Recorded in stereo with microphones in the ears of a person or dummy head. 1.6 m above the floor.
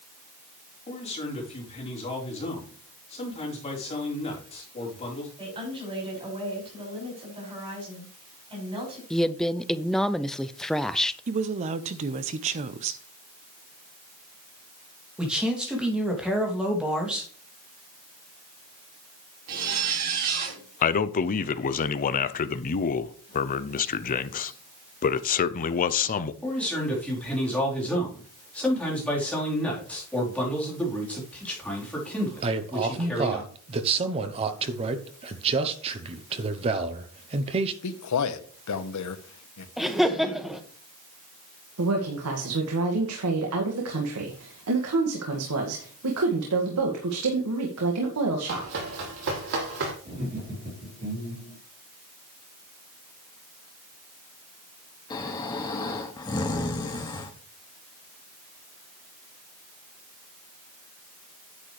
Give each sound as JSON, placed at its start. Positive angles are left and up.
{"t": 0.9, "sound": "a man speaking", "side_deg": 30, "distance_m": 4.5}
{"t": 5.4, "sound": "a woman speaking", "side_deg": -25, "distance_m": 6.0}
{"t": 9.1, "sound": "a woman speaking", "side_deg": 0, "distance_m": 0.5}
{"t": 11.3, "sound": "a woman speaking", "side_deg": -30, "distance_m": 0.7}
{"t": 15.2, "sound": "a man speaking", "side_deg": -5, "distance_m": 2.5}
{"t": 19.5, "sound": "a zipper", "side_deg": -45, "distance_m": 3.0}
{"t": 20.8, "sound": "a man speaking", "side_deg": 40, "distance_m": 0.7}
{"t": 26.4, "sound": "a man speaking", "side_deg": 5, "distance_m": 4.0}
{"t": 32.4, "sound": "a man speaking", "side_deg": -30, "distance_m": 0.9}
{"t": 37.8, "sound": "a man speaking", "side_deg": 80, "distance_m": 1.3}
{"t": 39.8, "sound": "laughter", "side_deg": 0, "distance_m": 1.3}
{"t": 41.8, "sound": "a woman speaking", "side_deg": -80, "distance_m": 2.0}
{"t": 48.5, "sound": "running footsteps", "side_deg": -60, "distance_m": 4.5}
{"t": 50.0, "sound": "laughter", "side_deg": -50, "distance_m": 5.0}
{"t": 55.1, "sound": "snoring", "side_deg": 20, "distance_m": 1.3}